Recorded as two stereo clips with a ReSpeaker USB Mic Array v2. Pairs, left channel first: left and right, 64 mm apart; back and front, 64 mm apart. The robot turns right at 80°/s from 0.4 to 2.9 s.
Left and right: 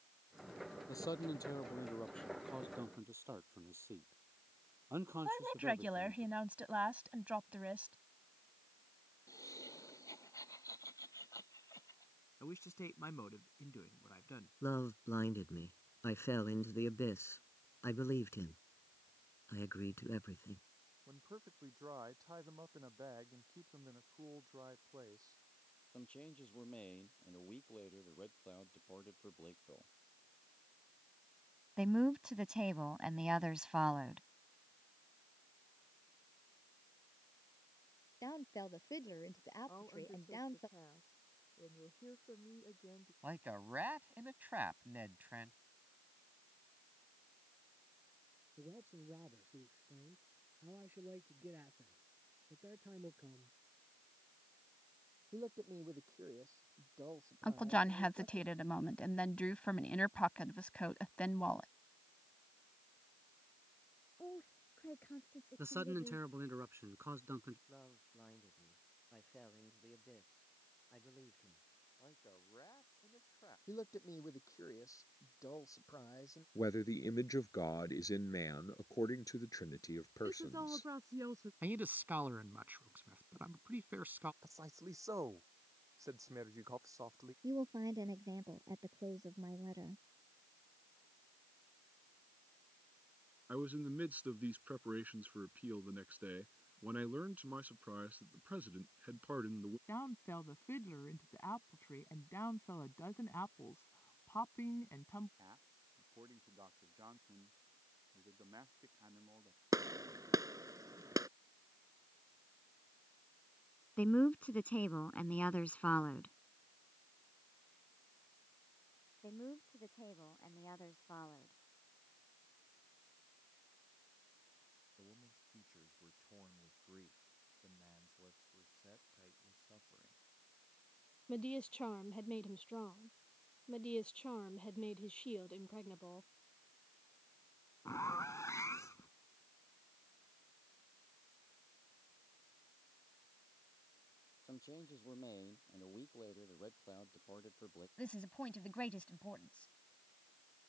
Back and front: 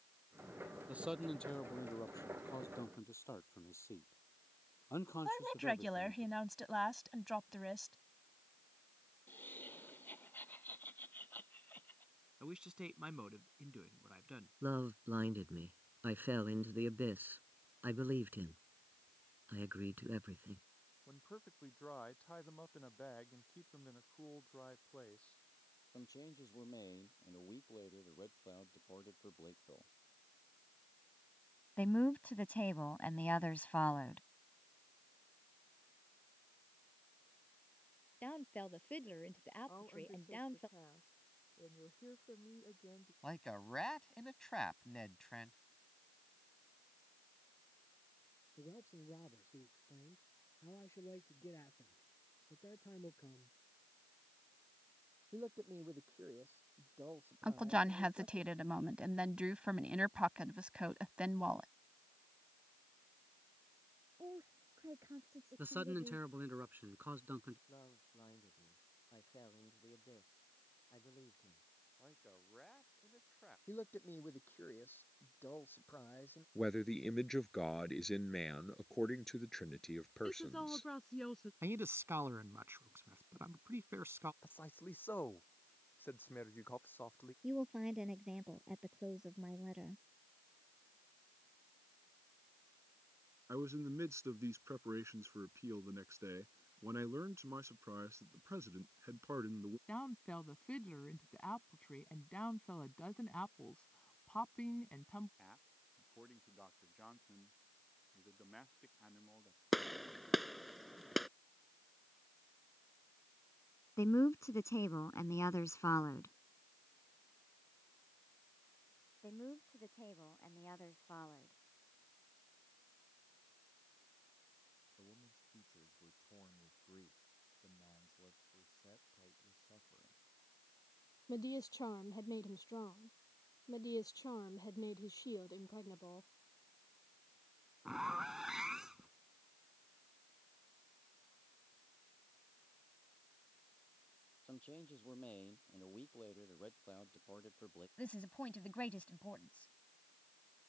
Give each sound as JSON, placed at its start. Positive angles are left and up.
{"t": 0.9, "sound": "a man speaking", "azimuth_deg": 60}
{"t": 5.2, "sound": "a woman speaking", "azimuth_deg": -90}
{"t": 9.3, "sound": "laughter", "azimuth_deg": 120}
{"t": 12.4, "sound": "a man speaking", "azimuth_deg": 75}
{"t": 14.6, "sound": "a man speaking", "azimuth_deg": 55}
{"t": 21.1, "sound": "a man speaking", "azimuth_deg": -110}
{"t": 25.9, "sound": "a man speaking", "azimuth_deg": 165}
{"t": 31.8, "sound": "a woman speaking", "azimuth_deg": -155}
{"t": 38.2, "sound": "a woman speaking", "azimuth_deg": 115}
{"t": 39.7, "sound": "a woman speaking", "azimuth_deg": 135}
{"t": 43.2, "sound": "a man speaking", "azimuth_deg": -110}
{"t": 48.6, "sound": "a man speaking", "azimuth_deg": -145}
{"t": 55.3, "sound": "a man speaking", "azimuth_deg": -55}
{"t": 57.4, "sound": "a woman speaking", "azimuth_deg": 50}
{"t": 64.2, "sound": "a woman speaking", "azimuth_deg": 30}
{"t": 65.6, "sound": "a man speaking", "azimuth_deg": -50}
{"t": 67.7, "sound": "a man speaking", "azimuth_deg": 170}
{"t": 72.0, "sound": "a man speaking", "azimuth_deg": 95}
{"t": 73.7, "sound": "a man speaking", "azimuth_deg": 120}
{"t": 76.5, "sound": "a man speaking", "azimuth_deg": 95}
{"t": 80.2, "sound": "a woman speaking", "azimuth_deg": -100}
{"t": 81.6, "sound": "a man speaking", "azimuth_deg": -35}
{"t": 84.4, "sound": "a man speaking", "azimuth_deg": -120}
{"t": 87.4, "sound": "a woman speaking", "azimuth_deg": -80}
{"t": 93.5, "sound": "a man speaking", "azimuth_deg": -30}
{"t": 99.9, "sound": "a woman speaking", "azimuth_deg": 115}
{"t": 105.4, "sound": "a man speaking", "azimuth_deg": -90}
{"t": 109.7, "sound": "a gunshot", "azimuth_deg": -90}
{"t": 114.0, "sound": "a woman speaking", "azimuth_deg": 155}
{"t": 119.2, "sound": "a woman speaking", "azimuth_deg": 130}
{"t": 125.0, "sound": "a man speaking", "azimuth_deg": -170}
{"t": 131.3, "sound": "a woman speaking", "azimuth_deg": 165}
{"t": 137.8, "sound": "a zipper", "azimuth_deg": 80}
{"t": 144.4, "sound": "a man speaking", "azimuth_deg": 110}
{"t": 148.0, "sound": "a woman speaking", "azimuth_deg": 140}